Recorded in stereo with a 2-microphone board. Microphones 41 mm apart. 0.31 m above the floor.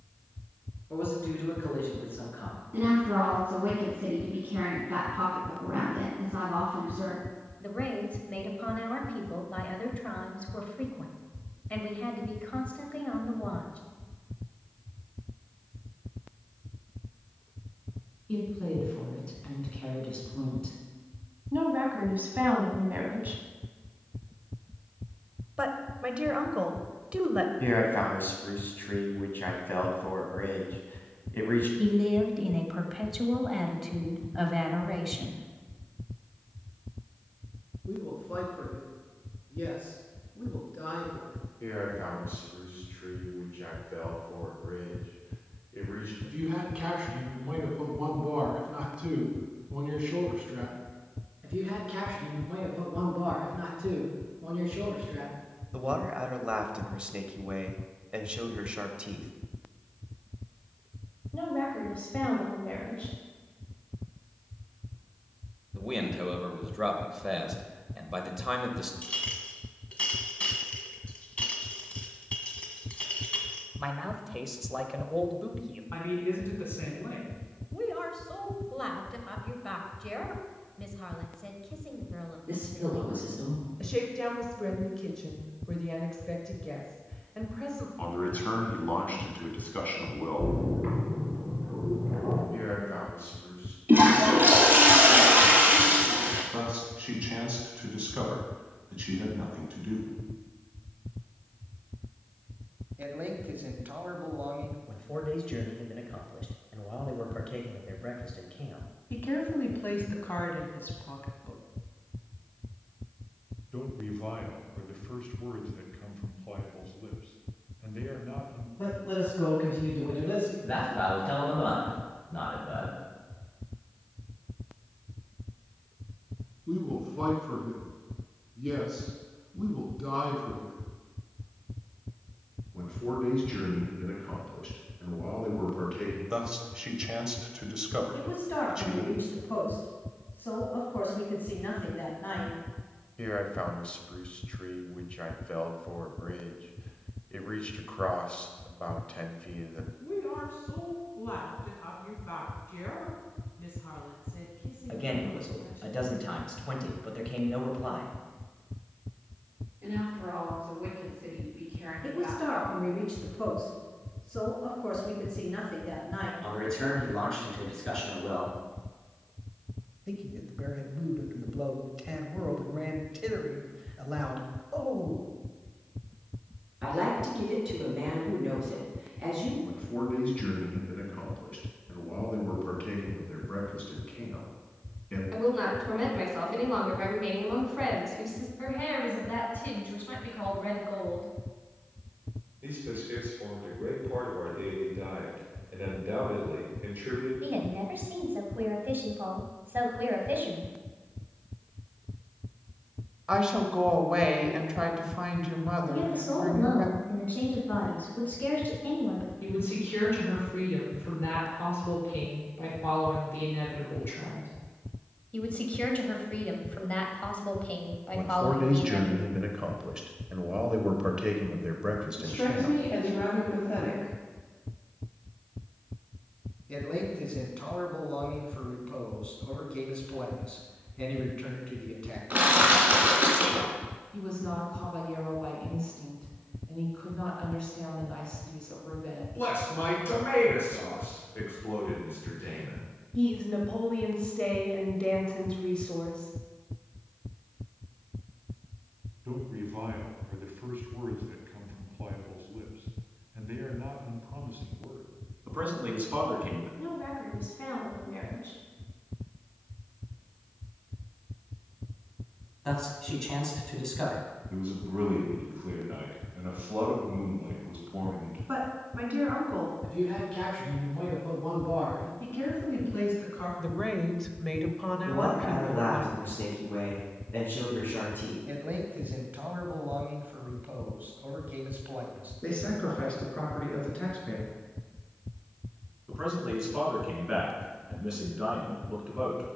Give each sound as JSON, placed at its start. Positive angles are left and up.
{"t": 0.9, "sound": "a man speaking", "side_deg": 70, "distance_m": 3.5}
{"t": 2.7, "sound": "a woman speaking", "side_deg": -55, "distance_m": 3.0}
{"t": 7.6, "sound": "a woman speaking", "side_deg": 35, "distance_m": 1.4}
{"t": 18.3, "sound": "a woman speaking", "side_deg": 25, "distance_m": 3.0}
{"t": 21.5, "sound": "a woman speaking", "side_deg": -45, "distance_m": 1.9}
{"t": 25.6, "sound": "a woman speaking", "side_deg": -25, "distance_m": 1.1}
{"t": 27.6, "sound": "a man speaking", "side_deg": 60, "distance_m": 1.9}
{"t": 31.8, "sound": "a woman speaking", "side_deg": -5, "distance_m": 1.4}
{"t": 37.9, "sound": "a man speaking", "side_deg": 50, "distance_m": 3.5}
{"t": 41.6, "sound": "a man speaking", "side_deg": 75, "distance_m": 4.5}
{"t": 46.2, "sound": "a man speaking", "side_deg": -25, "distance_m": 3.0}
{"t": 51.4, "sound": "a man speaking", "side_deg": -20, "distance_m": 4.0}
{"t": 55.7, "sound": "a man speaking", "side_deg": -25, "distance_m": 1.0}
{"t": 61.3, "sound": "a woman speaking", "side_deg": 35, "distance_m": 1.5}
{"t": 65.8, "sound": "a man speaking", "side_deg": -10, "distance_m": 1.1}
{"t": 69.0, "sound": "a clink", "side_deg": 30, "distance_m": 1.5}
{"t": 73.8, "sound": "a man speaking", "side_deg": -5, "distance_m": 0.9}
{"t": 75.9, "sound": "a man speaking", "side_deg": 70, "distance_m": 2.5}
{"t": 77.7, "sound": "a woman speaking", "side_deg": 15, "distance_m": 1.3}
{"t": 82.5, "sound": "a woman speaking", "side_deg": -35, "distance_m": 5.0}
{"t": 83.8, "sound": "a woman speaking", "side_deg": 15, "distance_m": 1.3}
{"t": 88.0, "sound": "a man speaking", "side_deg": 45, "distance_m": 1.9}
{"t": 90.4, "sound": "a splash", "side_deg": -20, "distance_m": 5.0}
{"t": 92.5, "sound": "a man speaking", "side_deg": 75, "distance_m": 4.5}
{"t": 93.9, "sound": "a toilet flushing", "side_deg": -50, "distance_m": 2.5}
{"t": 96.5, "sound": "a man speaking", "side_deg": -30, "distance_m": 2.0}
{"t": 103.0, "sound": "a man speaking", "side_deg": -50, "distance_m": 1.4}
{"t": 104.9, "sound": "a man speaking", "side_deg": 25, "distance_m": 1.0}
{"t": 109.1, "sound": "a woman speaking", "side_deg": 60, "distance_m": 1.6}
{"t": 113.7, "sound": "a man speaking", "side_deg": 30, "distance_m": 1.5}
{"t": 118.8, "sound": "a man speaking", "side_deg": 55, "distance_m": 1.9}
{"t": 120.6, "sound": "a man speaking", "side_deg": 35, "distance_m": 2.0}
{"t": 126.7, "sound": "a man speaking", "side_deg": 0, "distance_m": 2.5}
{"t": 132.7, "sound": "a man speaking", "side_deg": 20, "distance_m": 3.0}
{"t": 136.3, "sound": "a man speaking", "side_deg": -15, "distance_m": 1.4}
{"t": 138.1, "sound": "a woman speaking", "side_deg": 55, "distance_m": 2.5}
{"t": 143.2, "sound": "a man speaking", "side_deg": 30, "distance_m": 1.0}
{"t": 150.0, "sound": "a woman speaking", "side_deg": 65, "distance_m": 3.0}
{"t": 154.9, "sound": "a man speaking", "side_deg": 20, "distance_m": 1.3}
{"t": 159.8, "sound": "a woman speaking", "side_deg": -40, "distance_m": 5.0}
{"t": 162.0, "sound": "a woman speaking", "side_deg": 20, "distance_m": 2.5}
{"t": 166.4, "sound": "a man speaking", "side_deg": 15, "distance_m": 5.0}
{"t": 170.1, "sound": "a man speaking", "side_deg": -10, "distance_m": 1.5}
{"t": 176.8, "sound": "a woman speaking", "side_deg": -10, "distance_m": 5.0}
{"t": 179.6, "sound": "a man speaking", "side_deg": 35, "distance_m": 3.0}
{"t": 185.3, "sound": "a woman speaking", "side_deg": 0, "distance_m": 3.0}
{"t": 188.6, "sound": "a woman speaking", "side_deg": 50, "distance_m": 3.5}
{"t": 192.6, "sound": "a man speaking", "side_deg": -40, "distance_m": 5.0}
{"t": 197.4, "sound": "a woman speaking", "side_deg": -55, "distance_m": 1.7}
{"t": 203.3, "sound": "a woman speaking", "side_deg": -20, "distance_m": 1.3}
{"t": 205.9, "sound": "a woman speaking", "side_deg": 45, "distance_m": 3.0}
{"t": 209.4, "sound": "a woman speaking", "side_deg": 75, "distance_m": 4.5}
{"t": 215.3, "sound": "a woman speaking", "side_deg": 35, "distance_m": 1.4}
{"t": 218.2, "sound": "a man speaking", "side_deg": -20, "distance_m": 0.9}
{"t": 222.2, "sound": "a woman speaking", "side_deg": 50, "distance_m": 2.0}
{"t": 226.7, "sound": "a man speaking", "side_deg": 25, "distance_m": 3.0}
{"t": 232.3, "sound": "crushing", "side_deg": -40, "distance_m": 3.0}
{"t": 234.1, "sound": "a woman speaking", "side_deg": 20, "distance_m": 4.0}
{"t": 239.3, "sound": "a man speaking", "side_deg": 65, "distance_m": 4.5}
{"t": 243.2, "sound": "a woman speaking", "side_deg": 30, "distance_m": 1.1}
{"t": 249.2, "sound": "a man speaking", "side_deg": -55, "distance_m": 1.7}
{"t": 255.5, "sound": "a man speaking", "side_deg": -40, "distance_m": 2.0}
{"t": 256.8, "sound": "a woman speaking", "side_deg": 55, "distance_m": 3.5}
{"t": 262.6, "sound": "a man speaking", "side_deg": 10, "distance_m": 2.5}
{"t": 264.5, "sound": "a man speaking", "side_deg": -30, "distance_m": 1.8}
{"t": 268.5, "sound": "a woman speaking", "side_deg": -40, "distance_m": 3.0}
{"t": 269.8, "sound": "a man speaking", "side_deg": 15, "distance_m": 2.0}
{"t": 272.2, "sound": "a woman speaking", "side_deg": 65, "distance_m": 3.0}
{"t": 273.6, "sound": "a woman speaking", "side_deg": 10, "distance_m": 0.9}
{"t": 275.1, "sound": "a man speaking", "side_deg": 50, "distance_m": 3.5}
{"t": 278.5, "sound": "a man speaking", "side_deg": -50, "distance_m": 2.0}
{"t": 282.4, "sound": "a man speaking", "side_deg": 30, "distance_m": 3.5}
{"t": 286.1, "sound": "a man speaking", "side_deg": -20, "distance_m": 3.5}